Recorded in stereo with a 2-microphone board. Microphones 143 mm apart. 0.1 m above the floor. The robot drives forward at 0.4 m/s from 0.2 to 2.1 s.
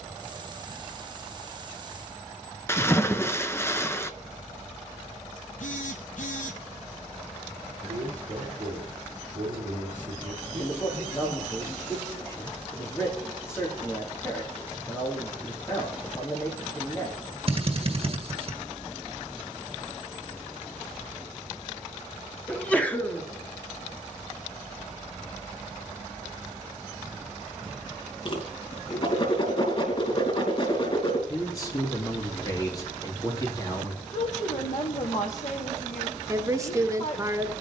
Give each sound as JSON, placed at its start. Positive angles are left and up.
{"t": 2.7, "sound": "a splash", "side_deg": 20, "distance_m": 0.7}
{"t": 5.6, "sound": "a phone buzzing", "side_deg": 65, "distance_m": 1.0}
{"t": 7.8, "sound": "a man speaking", "side_deg": -65, "distance_m": 5.0}
{"t": 10.6, "sound": "a man speaking", "side_deg": 20, "distance_m": 4.5}
{"t": 17.5, "sound": "a drill", "side_deg": -45, "distance_m": 1.8}
{"t": 22.5, "sound": "a sneeze", "side_deg": 10, "distance_m": 1.4}
{"t": 28.2, "sound": "a whoosh", "side_deg": 40, "distance_m": 3.0}
{"t": 31.3, "sound": "a man speaking", "side_deg": 30, "distance_m": 3.5}
{"t": 34.1, "sound": "a woman speaking", "side_deg": 65, "distance_m": 3.5}
{"t": 36.3, "sound": "a woman speaking", "side_deg": -20, "distance_m": 1.2}